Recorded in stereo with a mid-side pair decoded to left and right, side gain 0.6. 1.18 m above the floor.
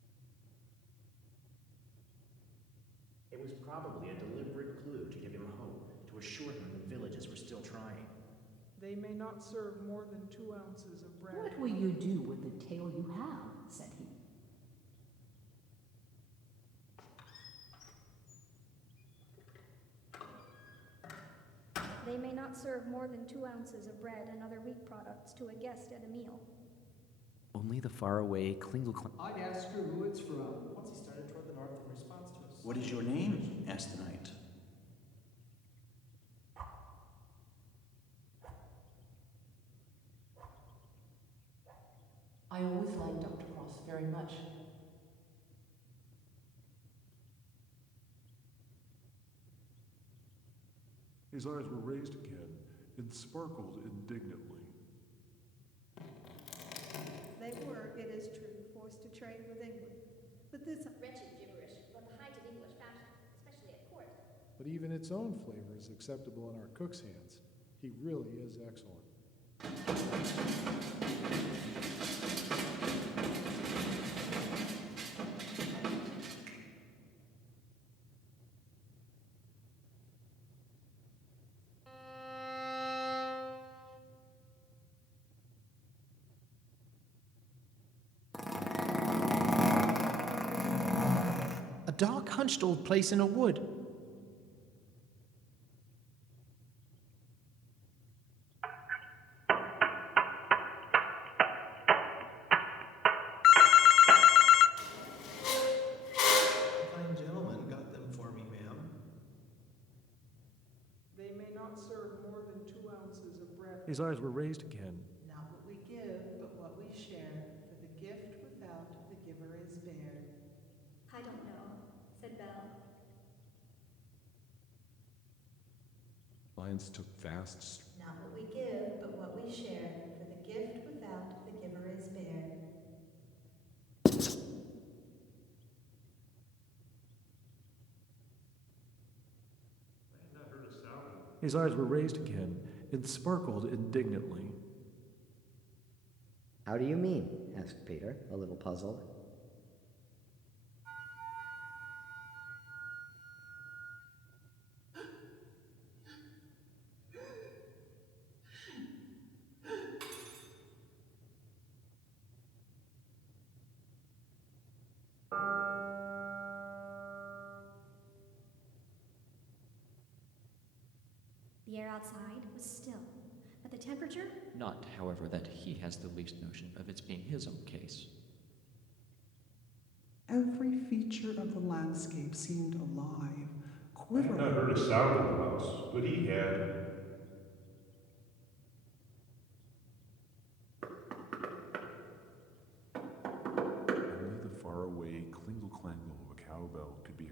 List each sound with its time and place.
3.3 s a man speaking: 60° right, 5 m; by 8.2 s 35° right, 1.9 m
8.8 s a woman speaking: 25° right, 1.8 m
11.3 s a woman speaking: 45° right, 1.2 m
17.0 s a squeak: 60° left, 2.5 m
22.0 s a woman speaking: 30° right, 1.5 m
27.5 s a man speaking: 50° left, 0.5 m
29.2 s a woman speaking: 60° left, 3.5 m
30.8 s a man speaking: 70° left, 3 m
32.6 s a man speaking: 35° left, 2 m
36.6 s a whoosh: 50° right, 3.5 m
42.5 s a woman speaking: 65° right, 4.5 m
51.3 s a man speaking: 20° right, 1.5 m
56.0 s dripping: 60° left, 2.5 m
57.4 s a woman speaking: 20° right, 2 m
61.0 s a woman speaking: 50° right, 4 m
64.6 s a man speaking: 15° left, 0.8 m
69.6 s dishes clattering: 40° right, 2.5 m
76.5 s a finger snap: 70° right, 4.5 m
81.9 s a violin: 10° right, 1.6 m
88.3 s a zipper: straight ahead, 1.6 m
91.9 s a man speaking: 55° right, 0.7 m
98.6 s hammering: 40° right, 0.9 m
103.4 s a phone ringing: 55° left, 0.5 m
104.8 s a squeak: 60° left, 3.5 m
106.8 s a man speaking: 45° left, 3 m
111.1 s a woman speaking: 60° right, 3 m
113.9 s a man speaking: 10° right, 0.6 m
115.2 s a woman speaking: 60° right, 3.5 m
121.1 s a woman speaking: 65° left, 3.5 m
126.6 s a man speaking: 55° left, 0.6 m
127.9 s a woman speaking: 55° right, 5 m
134.1 s writing: 25° left, 0.7 m
140.1 s a man speaking: 70° left, 4.5 m
141.4 s a man speaking: 35° right, 0.9 m
146.7 s a man speaking: 25° right, 0.8 m
150.8 s a flute: 50° right, 5 m
154.9 s a gasp: 35° right, 2.5 m
160.0 s cutlery clinking: 60° right, 3.5 m
165.3 s a piano: 60° right, 4.5 m
171.7 s a woman speaking: 65° right, 1.9 m
174.5 s a man speaking: 60° right, 1.1 m
180.3 s a woman speaking: 40° left, 2 m
184.1 s a man speaking: 65° right, 5 m
190.8 s knocking: 50° right, 1.9 m
194.1 s a man speaking: 25° right, 1.2 m